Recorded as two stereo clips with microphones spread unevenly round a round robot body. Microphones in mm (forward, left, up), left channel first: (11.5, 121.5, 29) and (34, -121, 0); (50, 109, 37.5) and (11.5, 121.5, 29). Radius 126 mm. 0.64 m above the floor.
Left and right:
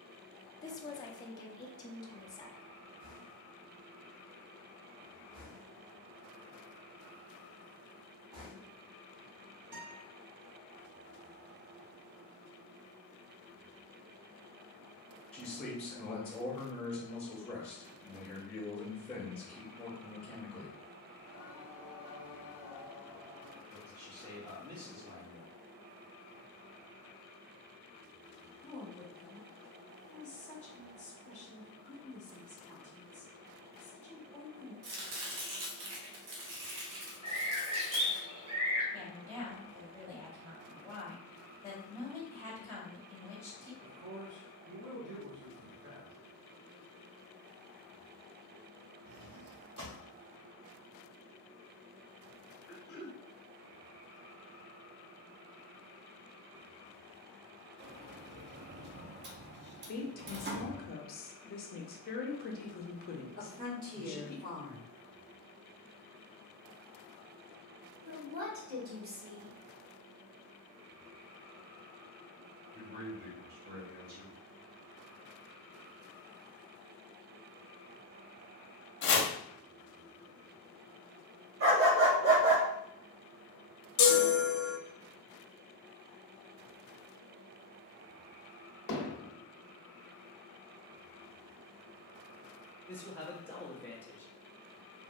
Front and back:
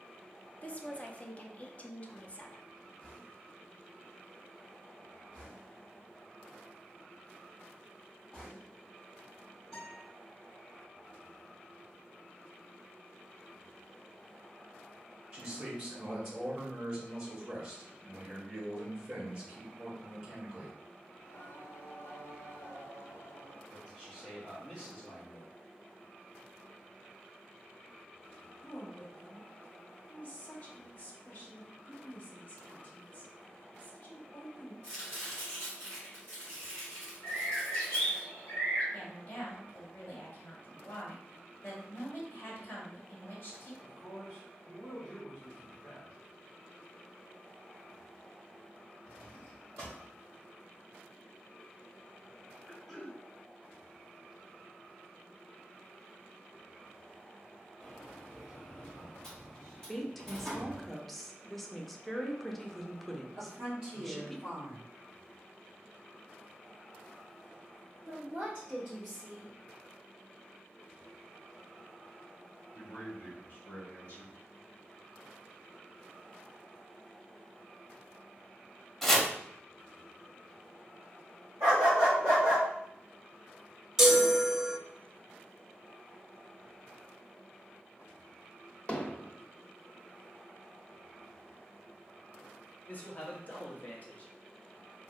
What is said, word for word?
This was, I think, in eighteen twenty-seven. She sleeps and lets all her nerves and muscles rest, and when her gills and fins keep working mechanically. What did she say about Missus Langmore? Poor Widow. There was such an expression of goodness in his countenance, such an openness. Hammered down, but really I cannot think why, the moment had come in which to... Of course, the world here was looking at that. Baked in small cups, this makes very pretty little puddings. A frontier farm. Well, what did you see? The grave diggers, Fred answered. This will have a double advantage.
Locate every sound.
0.6 s a woman speaking: 25° left, 0.6 m
3.0 s knocking: 100° right, 1.6 m
9.7 s a guitar: 105° right, 1.6 m
15.3 s a man speaking: 170° right, 0.8 m
21.1 s singing: straight ahead, 0.8 m
23.7 s a man speaking: 130° right, 1.9 m
28.6 s a woman speaking: 35° left, 1.4 m
34.8 s chopping: 85° right, 0.8 m
37.2 s a bird: 55° right, 0.9 m
38.9 s a woman speaking: 15° left, 1.6 m
43.8 s a man speaking: 100° right, 0.9 m
49.0 s a drawer: 110° right, 1.7 m
52.7 s throat clearing: 65° left, 1.1 m
57.8 s a sliding door: 100° right, 0.5 m
59.9 s a woman speaking: 90° left, 0.7 m
63.4 s a woman speaking: 135° right, 2.0 m
68.0 s a woman speaking: 135° right, 1.5 m
72.7 s a man speaking: 60° right, 1.4 m
79.0 s chopping: 55° left, 0.7 m
81.6 s a dog barking: 125° right, 1.4 m
84.0 s a chime: 90° left, 0.9 m
88.9 s hammering: 50° left, 1.0 m
92.9 s a man speaking: 10° left, 1.1 m